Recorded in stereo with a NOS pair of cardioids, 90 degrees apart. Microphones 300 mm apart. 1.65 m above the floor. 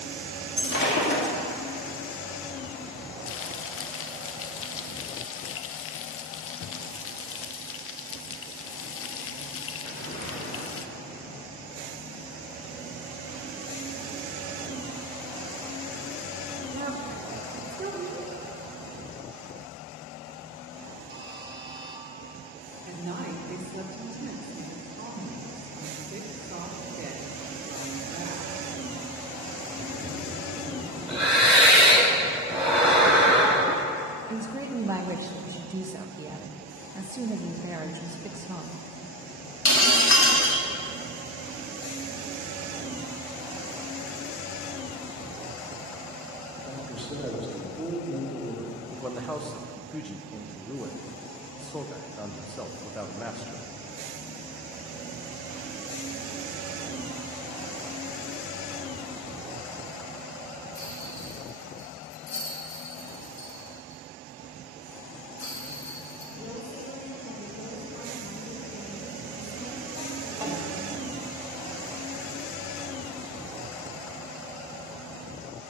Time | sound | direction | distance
0.6 | breaking glass | 40° left | 2.5 m
3.3 | frying | 50° left | 0.6 m
9.8 | an explosion | 45° left | 3.5 m
16.6 | a woman speaking | 30° right | 1.3 m
21.1 | a buzzer | 15° right | 2 m
22.9 | a woman speaking | 30° right | 1.4 m
29.8 | breathing | straight ahead | 3.5 m
34.3 | a woman speaking | 10° right | 1.0 m
39.6 | breaking glass | 45° left | 2.5 m
46.6 | a man speaking | straight ahead | 2.5 m
48.9 | a man speaking | 5° left | 1.0 m
60.8 | a rattle | 65° left | 1.9 m
66.3 | a woman speaking | 40° left | 3.5 m
70.4 | a snare drum | 10° right | 1.8 m